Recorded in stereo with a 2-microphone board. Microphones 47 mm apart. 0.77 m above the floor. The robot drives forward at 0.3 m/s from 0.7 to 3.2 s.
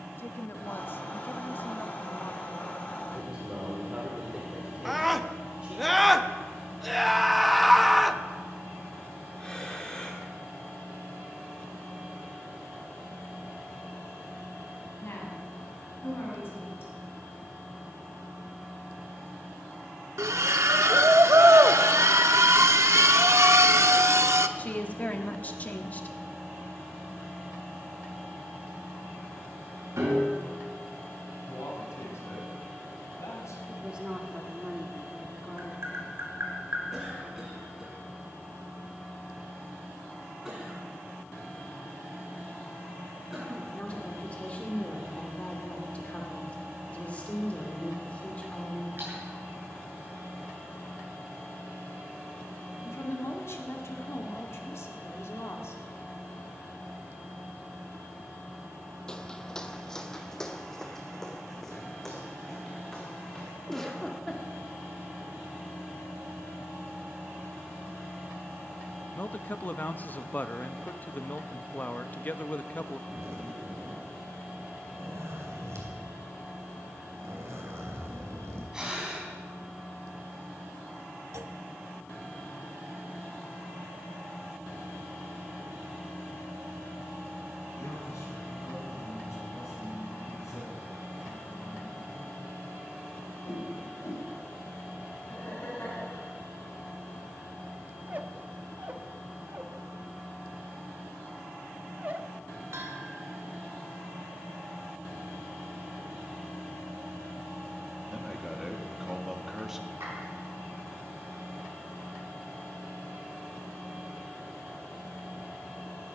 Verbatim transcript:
Take him at once and give him some milk and water. Ah! Ah! Ah! Now, who are we to meet? She is very much changed. It was not for her money that we regarded her. Not a reputation in Europe and a bad credit to cover it. It is still dealing with a huge irony. And from the moment she left her home, all trace of her is lost. Melt a couple of ounces of butter and put to the milk and flour together with a couple of... The orchestra recorded the names of Wassily Pidzev and Katerina Kaput. Then I got out and called up Carson.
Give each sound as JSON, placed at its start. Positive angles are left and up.
{"t": 0.2, "sound": "a woman speaking", "side_deg": 50, "distance_m": 0.8}
{"t": 3.1, "sound": "a man speaking", "side_deg": -25, "distance_m": 3.0}
{"t": 4.8, "sound": "a scream", "side_deg": 0, "distance_m": 0.8}
{"t": 9.4, "sound": "breathing", "side_deg": 15, "distance_m": 2.5}
{"t": 15.0, "sound": "a woman speaking", "side_deg": 55, "distance_m": 6.0}
{"t": 20.2, "sound": "a splash", "side_deg": -75, "distance_m": 0.7}
{"t": 24.6, "sound": "a woman speaking", "side_deg": 35, "distance_m": 1.2}
{"t": 30.0, "sound": "a piano", "side_deg": -70, "distance_m": 4.5}
{"t": 31.5, "sound": "a man speaking", "side_deg": 75, "distance_m": 4.0}
{"t": 33.7, "sound": "a woman speaking", "side_deg": -15, "distance_m": 2.0}
{"t": 35.6, "sound": "tapping", "side_deg": -60, "distance_m": 4.5}
{"t": 36.9, "sound": "a cough", "side_deg": -10, "distance_m": 7.0}
{"t": 43.7, "sound": "a woman speaking", "side_deg": 30, "distance_m": 3.0}
{"t": 49.0, "sound": "a splash", "side_deg": -50, "distance_m": 7.5}
{"t": 52.8, "sound": "a woman speaking", "side_deg": 65, "distance_m": 2.0}
{"t": 59.1, "sound": "footsteps", "side_deg": 15, "distance_m": 1.0}
{"t": 63.7, "sound": "a giggle", "side_deg": 5, "distance_m": 2.0}
{"t": 69.2, "sound": "a man speaking", "side_deg": 40, "distance_m": 0.6}
{"t": 73.1, "sound": "a zipper", "side_deg": -75, "distance_m": 3.0}
{"t": 78.7, "sound": "breathing", "side_deg": -15, "distance_m": 4.0}
{"t": 81.3, "sound": "a clunk", "side_deg": -75, "distance_m": 0.7}
{"t": 87.8, "sound": "a man speaking", "side_deg": 85, "distance_m": 9.0}
{"t": 93.5, "sound": "a whoosh", "side_deg": 80, "distance_m": 2.5}
{"t": 95.3, "sound": "laughter", "side_deg": 45, "distance_m": 9.5}
{"t": 98.0, "sound": "a squeak", "side_deg": -35, "distance_m": 0.9}
{"t": 102.7, "sound": "a bell", "side_deg": -70, "distance_m": 2.5}
{"t": 108.1, "sound": "a man speaking", "side_deg": -5, "distance_m": 1.5}
{"t": 110.0, "sound": "a clap", "side_deg": -60, "distance_m": 7.5}